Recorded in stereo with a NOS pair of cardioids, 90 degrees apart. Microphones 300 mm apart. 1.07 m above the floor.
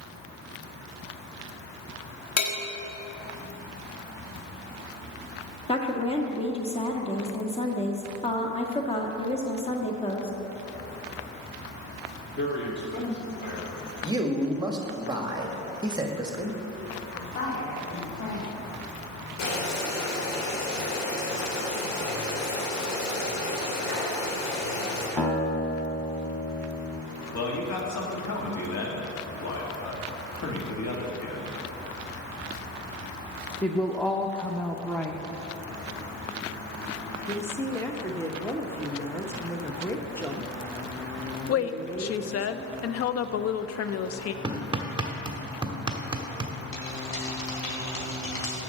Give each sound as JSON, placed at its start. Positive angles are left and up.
{"t": 2.4, "sound": "a bell", "azimuth_deg": 65, "distance_m": 1.4}
{"t": 5.7, "sound": "a woman speaking", "azimuth_deg": 20, "distance_m": 1.6}
{"t": 12.3, "sound": "a man speaking", "azimuth_deg": 35, "distance_m": 2.5}
{"t": 14.0, "sound": "a man speaking", "azimuth_deg": -15, "distance_m": 1.7}
{"t": 17.1, "sound": "a woman speaking", "azimuth_deg": 70, "distance_m": 2.5}
{"t": 19.4, "sound": "boiling", "azimuth_deg": 65, "distance_m": 3.5}
{"t": 25.2, "sound": "a guitar", "azimuth_deg": 5, "distance_m": 2.5}
{"t": 27.3, "sound": "a man speaking", "azimuth_deg": 60, "distance_m": 2.0}
{"t": 33.6, "sound": "a woman speaking", "azimuth_deg": 5, "distance_m": 0.8}
{"t": 37.3, "sound": "a woman speaking", "azimuth_deg": 10, "distance_m": 1.2}
{"t": 41.5, "sound": "a woman speaking", "azimuth_deg": 55, "distance_m": 0.6}
{"t": 44.4, "sound": "hammering", "azimuth_deg": -15, "distance_m": 1.5}
{"t": 46.7, "sound": "typing on a keyboard", "azimuth_deg": 45, "distance_m": 3.5}